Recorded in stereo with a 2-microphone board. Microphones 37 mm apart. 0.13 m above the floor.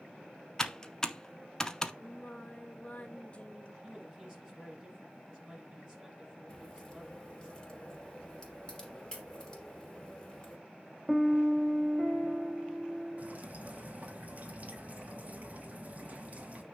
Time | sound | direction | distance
0.6 | typing on a keyboard | 15° left (ahead or behind) | 0.8 m
2.0 | singing | 30° left (ahead or behind) | 1.1 m
3.8 | a man speaking | 15° right (ahead or behind) | 5.5 m
6.5 | a crack | 20° left (ahead or behind) | 3 m
11.1 | a piano | 5° right (ahead or behind) | 0.6 m
13.2 | dripping | 40° right (ahead or behind) | 1.2 m